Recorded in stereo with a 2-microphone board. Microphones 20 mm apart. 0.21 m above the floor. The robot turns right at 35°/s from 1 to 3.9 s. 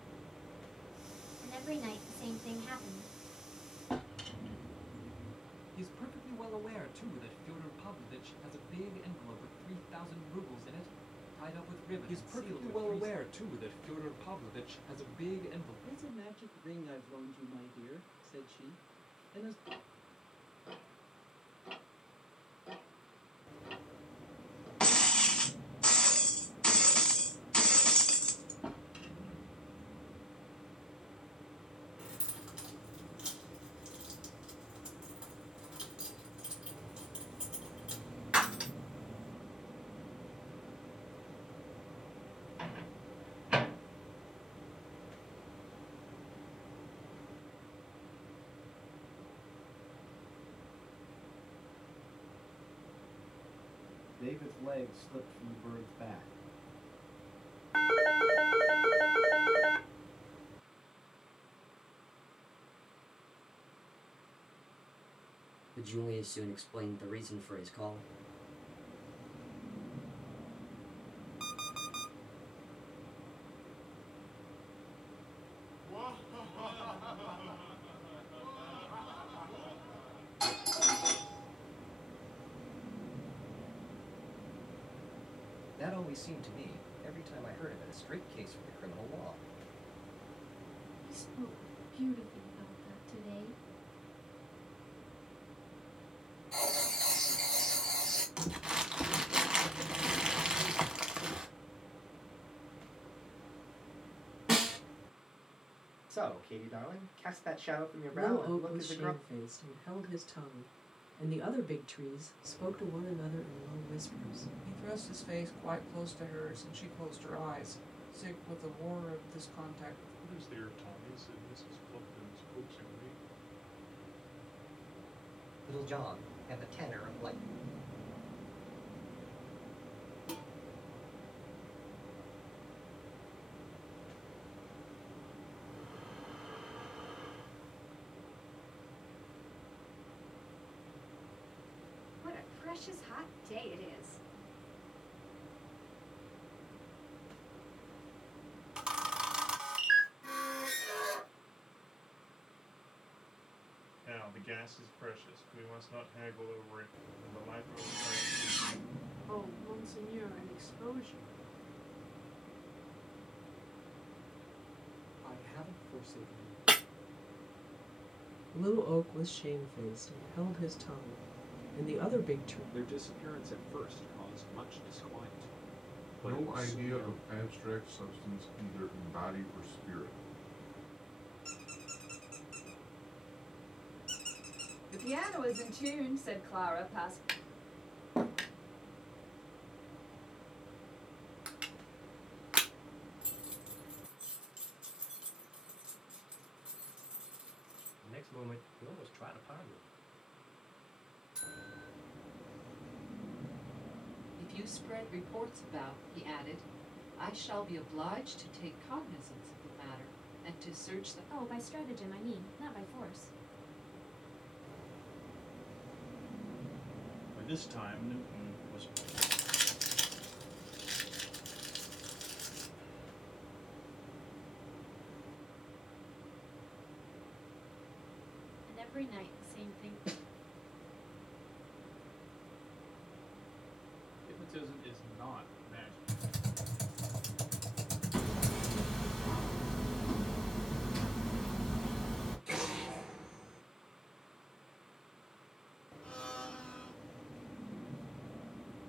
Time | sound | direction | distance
1.4 | a woman speaking | 15° right (ahead or behind) | 1.5 m
3.9 | a drawer | 25° left (ahead or behind) | 1.0 m
5.8 | a man speaking | 10° left (ahead or behind) | 1.1 m
12.1 | a man speaking | 15° left (ahead or behind) | 1.1 m
15.8 | a woman speaking | 35° right (ahead or behind) | 1.2 m
19.6 | ticking | 50° right (ahead or behind) | 1.6 m
24.8 | breaking glass | 55° left (ahead or behind) | 0.7 m
28.6 | a drawer | 65° right (ahead or behind) | 0.7 m
32.0 | keys jangling | 45° right (ahead or behind) | 1.1 m
38.3 | breaking glass | 65° right (ahead or behind) | 1.1 m
42.6 | a microwave | 40° right (ahead or behind) | 1.8 m
54.2 | a man speaking | 15° right (ahead or behind) | 1.1 m
57.7 | a phone ringing | 20° left (ahead or behind) | 0.6 m
65.8 | a man speaking | 25° left (ahead or behind) | 1.3 m
71.4 | an alarm clock | 25° right (ahead or behind) | 0.6 m
75.8 | laughter | 40° right (ahead or behind) | 1.9 m
80.4 | a doorbell | 5° left (ahead or behind) | 1.6 m
85.8 | a man speaking | 15° right (ahead or behind) | 1.1 m
91.0 | a woman speaking | 40° right (ahead or behind) | 1.9 m
96.5 | writing | 35° left (ahead or behind) | 0.8 m
98.4 | crumpling | 45° right (ahead or behind) | 0.5 m
104.5 | a snare drum | 15° right (ahead or behind) | 1.1 m
106.1 | a man speaking | 45° right (ahead or behind) | 1.2 m
108.1 | a woman speaking | 20° right (ahead or behind) | 1.2 m
114.7 | a woman speaking | 15° right (ahead or behind) | 1.4 m
120.2 | a man speaking | 5° right (ahead or behind) | 1.0 m
125.7 | a man speaking | 40° right (ahead or behind) | 1.5 m
130.3 | dishes clattering | 40° right (ahead or behind) | 0.9 m
135.6 | breathing | 35° right (ahead or behind) | 1.9 m
142.2 | a woman speaking | 25° right (ahead or behind) | 2 m
148.8 | a camera shutter | 35° right (ahead or behind) | 0.6 m
150.2 | a squeak | 5° left (ahead or behind) | 0.7 m
154.1 | a man speaking | 20° right (ahead or behind) | 1.1 m
157.8 | a zipper | 35° right (ahead or behind) | 2 m
159.3 | a woman speaking | 35° right (ahead or behind) | 1.9 m
165.2 | a man speaking | 20° left (ahead or behind) | 1.0 m
166.7 | breaking glass | 60° right (ahead or behind) | 1.2 m
168.5 | a woman speaking | 20° left (ahead or behind) | 1.3 m
172.7 | a man speaking | 30° right (ahead or behind) | 1.2 m
176.2 | a man speaking | 35° right (ahead or behind) | 1.6 m
181.4 | a squeak | 40° left (ahead or behind) | 0.9 m
184.9 | a woman speaking | 25° right (ahead or behind) | 1.6 m
187.3 | tapping | 5° right (ahead or behind) | 0.5 m
191.5 | crushing | 70° right (ahead or behind) | 0.7 m
193.2 | keys jangling | 40° right (ahead or behind) | 1.6 m
198.0 | a man speaking | 20° left (ahead or behind) | 1.3 m
201.3 | a buzzer | 35° right (ahead or behind) | 1.5 m
204.4 | a woman speaking | 45° right (ahead or behind) | 1.6 m
211.3 | a woman speaking | 5° left (ahead or behind) | 1.1 m
217.3 | a man speaking | 15° right (ahead or behind) | 0.9 m
219.0 | crumpling | 5° left (ahead or behind) | 0.7 m
222.8 | whispering | 30° right (ahead or behind) | 1.7 m
228.7 | a woman speaking | 10° right (ahead or behind) | 1.0 m
230.1 | a snare drum | 65° right (ahead or behind) | 0.5 m
234.3 | a man speaking | 30° right (ahead or behind) | 1.6 m
236.1 | typing on a keyboard | 15° right (ahead or behind) | 1.5 m
238.1 | hammering | 20° left (ahead or behind) | 1.3 m
242.5 | an explosion | 40° right (ahead or behind) | 0.6 m
246.0 | a blender | 70° left (ahead or behind) | 0.5 m